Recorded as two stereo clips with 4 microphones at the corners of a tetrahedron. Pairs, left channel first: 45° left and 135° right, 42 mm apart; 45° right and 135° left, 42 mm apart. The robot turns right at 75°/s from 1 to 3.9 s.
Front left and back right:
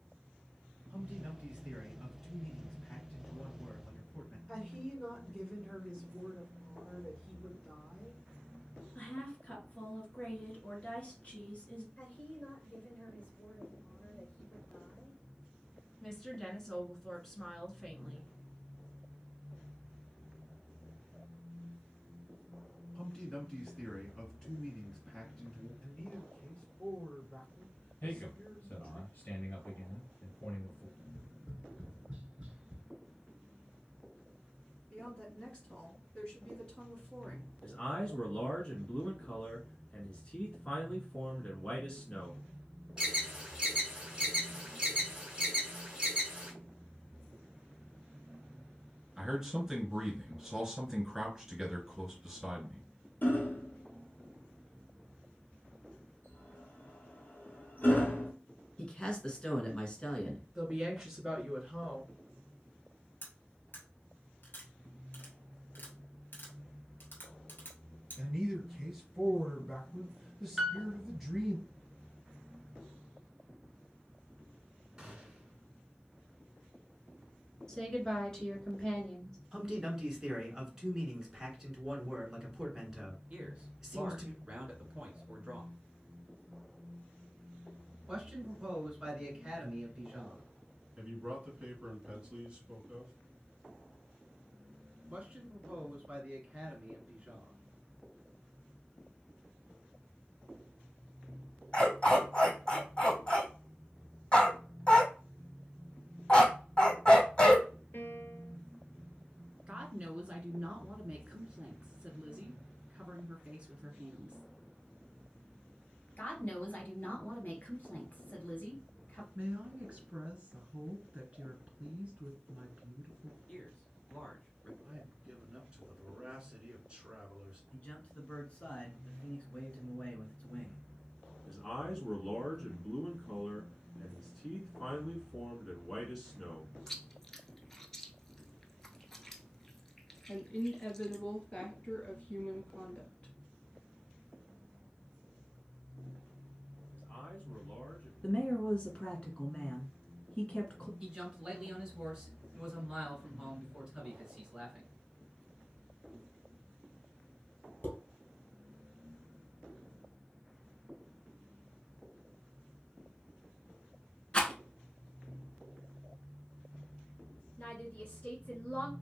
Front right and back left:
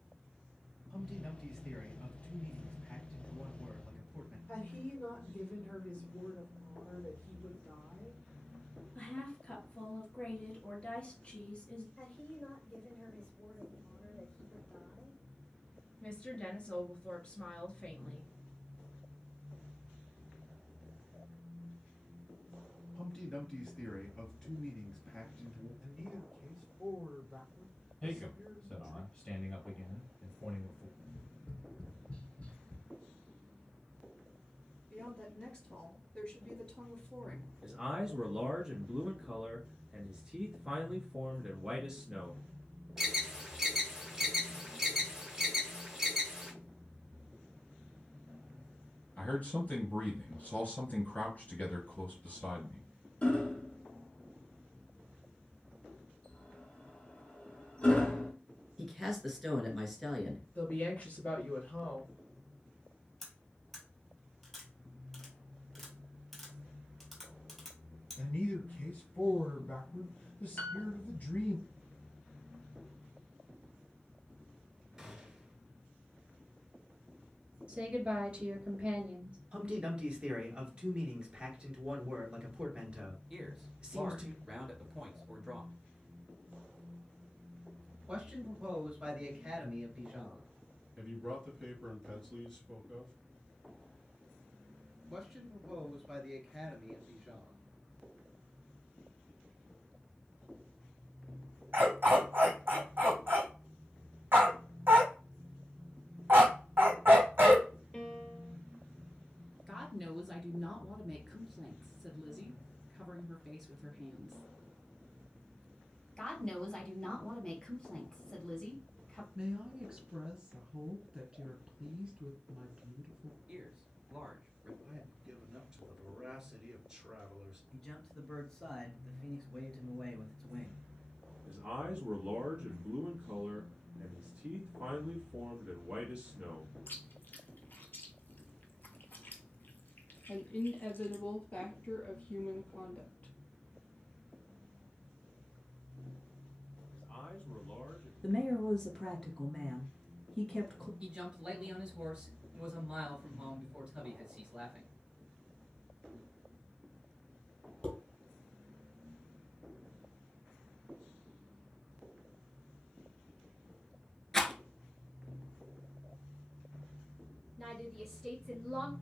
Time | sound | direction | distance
0.9 | a man speaking | 150° right | 1.7 m
4.5 | a woman speaking | 30° right | 1.6 m
8.9 | a woman speaking | 5° left | 1.5 m
12.0 | a woman speaking | 10° left | 2.0 m
16.0 | a woman speaking | 25° right | 1.2 m
22.9 | a man speaking | 5° left | 1.5 m
25.8 | a man speaking | 55° left | 1.8 m
28.0 | a man speaking | 15° left | 2 m
31.0 | tapping | 85° right | 0.8 m
34.9 | a woman speaking | straight ahead | 1.8 m
37.6 | a man speaking | 85° left | 1.2 m
43.0 | an alarm | 160° right | 2 m
49.2 | a man speaking | 60° right | 2 m
53.2 | hammering | 10° left | 1.2 m
58.8 | a man speaking | 50° left | 1.1 m
60.5 | a woman speaking | 55° right | 1.8 m
63.2 | cutlery clinking | 40° left | 1.5 m
68.2 | a man speaking | 50° right | 2 m
70.6 | a piano | 50° right | 1.1 m
75.0 | a gunshot | 165° right | 1.6 m
77.7 | a woman speaking | 105° left | 1.3 m
79.5 | a man speaking | 155° left | 1.5 m
83.3 | a man speaking | 140° right | 1.4 m
88.1 | a man speaking | 170° left | 1.9 m
91.0 | a man speaking | 115° right | 1.7 m
95.1 | a man speaking | 135° right | 1.6 m
101.7 | a dog barking | 110° left | 1.5 m
107.9 | a piano | 25° left | 0.6 m
109.7 | a woman speaking | 135° right | 1.8 m
116.2 | a woman speaking | 25° left | 1.8 m
119.3 | a woman speaking | 165° right | 2 m
123.5 | a man speaking | 85° left | 1.3 m
124.8 | a man speaking | 165° right | 1.4 m
127.7 | a man speaking | 25° left | 1.3 m
131.5 | a man speaking | 120° left | 1.1 m
136.9 | chewing | 35° right | 0.7 m
140.3 | a woman speaking | 5° right | 1.6 m
146.9 | a man speaking | 5° left | 1.7 m
148.2 | a woman speaking | 20° left | 1.2 m
151.0 | a man speaking | 165° left | 1.8 m
157.8 | dishes clattering | 10° left | 1.9 m
164.3 | a rattle | 20° left | 0.7 m
167.6 | a woman speaking | 40° left | 1.3 m